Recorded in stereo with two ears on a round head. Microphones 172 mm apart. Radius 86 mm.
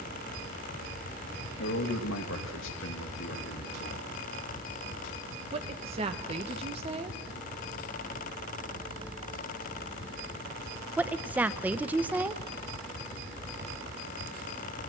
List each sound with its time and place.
1.6 s a man speaking: 75° left (ahead or behind), 2 m; by 4.2 s 55° left (ahead or behind), 3 m
5.5 s a woman speaking: 30° right (ahead or behind), 1.4 m
11.0 s a woman speaking: 10° right (ahead or behind), 0.8 m